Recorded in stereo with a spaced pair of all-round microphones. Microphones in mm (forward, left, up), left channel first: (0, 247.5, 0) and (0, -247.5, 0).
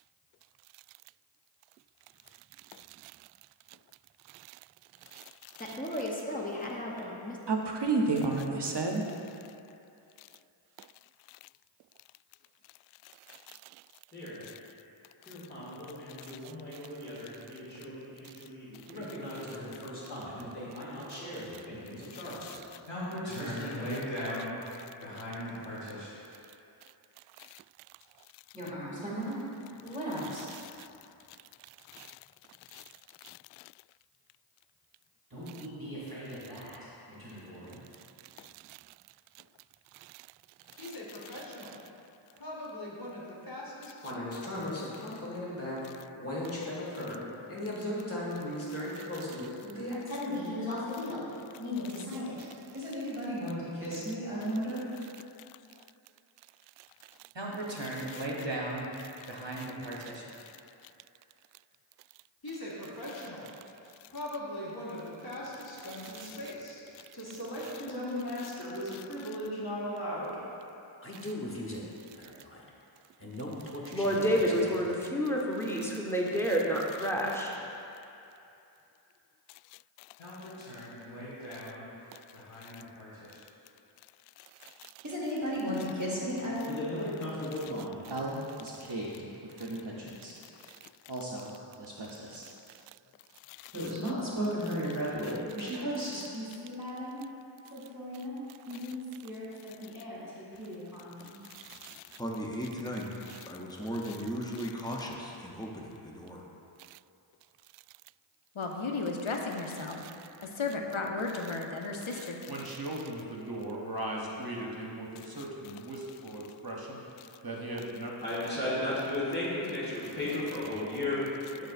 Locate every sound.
5.6 s a woman speaking: 15° left (ahead or behind), 0.5 m
7.5 s a woman speaking: 55° right (ahead or behind), 0.5 m
14.1 s a man speaking: 20° left (ahead or behind), 1.8 m
18.9 s a man speaking: 55° left (ahead or behind), 1.8 m
22.9 s a man speaking: 65° left (ahead or behind), 1.4 m
28.5 s a woman speaking: 15° right (ahead or behind), 1.9 m
35.3 s a man speaking: 45° right (ahead or behind), 1.5 m
40.8 s a woman speaking: 45° left (ahead or behind), 1.1 m
44.0 s a man speaking: 30° left (ahead or behind), 1.4 m
50.0 s a woman speaking: 45° left (ahead or behind), 2 m
52.7 s a woman speaking: 25° right (ahead or behind), 1.9 m
57.4 s a man speaking: 60° right (ahead or behind), 0.8 m
62.4 s a woman speaking: 45° left (ahead or behind), 0.9 m
67.1 s a woman speaking: 50° left (ahead or behind), 1.3 m
71.0 s a man speaking: 25° left (ahead or behind), 0.8 m
73.9 s a woman speaking: 5° left (ahead or behind), 0.6 m
80.2 s a man speaking: 70° left (ahead or behind), 1.1 m
85.0 s a woman speaking: 35° right (ahead or behind), 1.2 m
86.7 s a man speaking: 25° left (ahead or behind), 0.7 m
88.1 s a man speaking: 55° right (ahead or behind), 0.6 m
93.7 s a woman speaking: 35° right (ahead or behind), 1.7 m
96.3 s a woman speaking: 45° right (ahead or behind), 2.0 m
102.2 s a man speaking: 10° left (ahead or behind), 0.5 m
108.5 s a woman speaking: 70° left (ahead or behind), 0.6 m
112.5 s a man speaking: 45° right (ahead or behind), 0.7 m
118.2 s a man speaking: 20° left (ahead or behind), 1.4 m